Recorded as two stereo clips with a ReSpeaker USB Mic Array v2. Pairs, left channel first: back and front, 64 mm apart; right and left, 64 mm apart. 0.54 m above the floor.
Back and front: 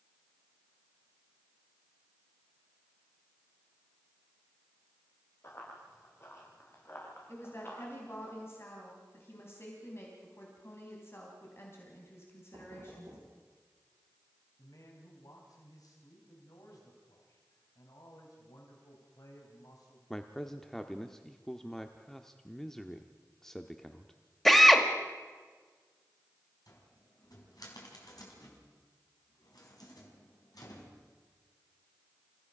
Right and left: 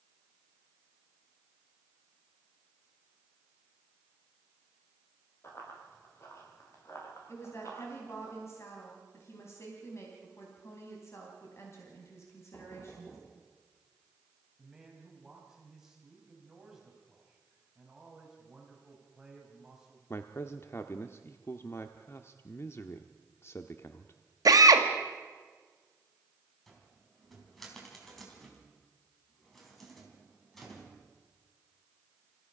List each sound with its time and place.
5.4 s running footsteps: 135° right, 6.5 m; by 8.3 s 125° right, 6.5 m
7.3 s a woman speaking: 135° right, 4 m
12.5 s knocking: 25° right, 9.5 m
14.6 s a man speaking: 170° left, 4 m
20.1 s a man speaking: 100° right, 0.9 m
24.4 s a drill: 95° left, 1.9 m
26.7 s a cupboard door: 175° right, 4.5 m